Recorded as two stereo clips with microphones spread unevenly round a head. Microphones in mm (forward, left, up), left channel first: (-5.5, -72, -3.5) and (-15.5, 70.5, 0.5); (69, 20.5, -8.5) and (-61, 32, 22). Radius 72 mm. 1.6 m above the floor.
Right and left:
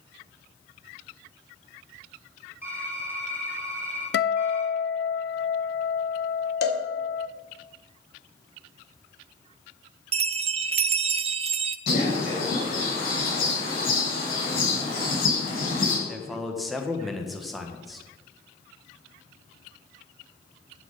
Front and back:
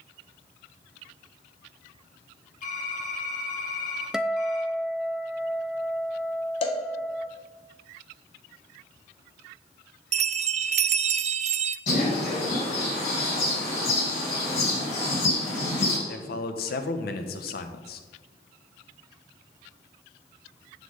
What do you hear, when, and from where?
2.6 s typing on a keyboard: 15° left, 3.5 m
4.1 s a guitar: 100° right, 0.7 m
6.6 s a cowbell: 60° right, 1.5 m
10.1 s a bell: 145° left, 0.5 m
11.9 s a bird: 50° right, 6 m
16.1 s a man speaking: 5° left, 1.4 m